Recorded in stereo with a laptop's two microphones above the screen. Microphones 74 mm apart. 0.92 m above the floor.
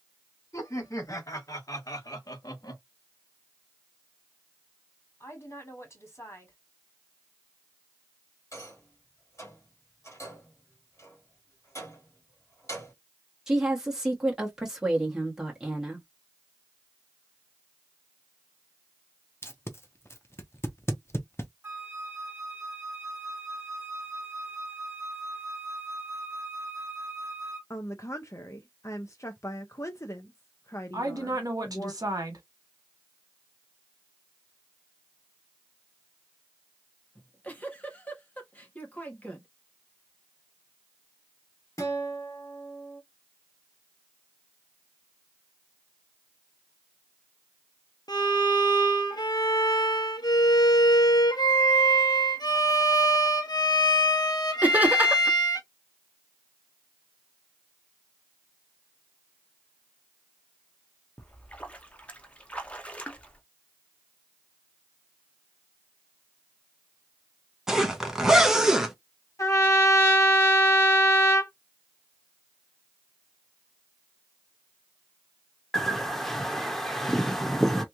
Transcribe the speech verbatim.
I do not know what to decide. She has the secret of persuading him, thought Anna. On the contrary, I am struck by a coincidence, cried Eeyore. I do not know what to War decide. You're quite good.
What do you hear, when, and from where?
0.5 s laughter: 45° left (ahead or behind), 2.5 m; by 2.8 s 60° left (ahead or behind), 0.9 m
5.2 s a woman speaking: 40° left (ahead or behind), 2.5 m
8.5 s a rattle: 40° left (ahead or behind), 2.5 m
13.5 s a woman speaking: 10° right (ahead or behind), 1.4 m
19.4 s tape being pulled: 35° left (ahead or behind), 0.9 m
21.6 s a flute: 35° right (ahead or behind), 1.0 m
27.7 s a woman speaking: 40° left (ahead or behind), 0.5 m
30.9 s a woman speaking: 55° right (ahead or behind), 1.4 m
37.1 s a giggle: 20° left (ahead or behind), 1.4 m
41.8 s a guitar: 50° left (ahead or behind), 1.7 m
48.1 s a violin: 70° left (ahead or behind), 1.0 m
54.6 s laughter: 25° right (ahead or behind), 0.6 m
61.2 s a splash: 15° left (ahead or behind), 0.6 m
67.7 s a zipper: 5° right (ahead or behind), 1.0 m
69.4 s a trumpet: 45° left (ahead or behind), 2 m
75.7 s a bird: 5° left (ahead or behind), 0.6 m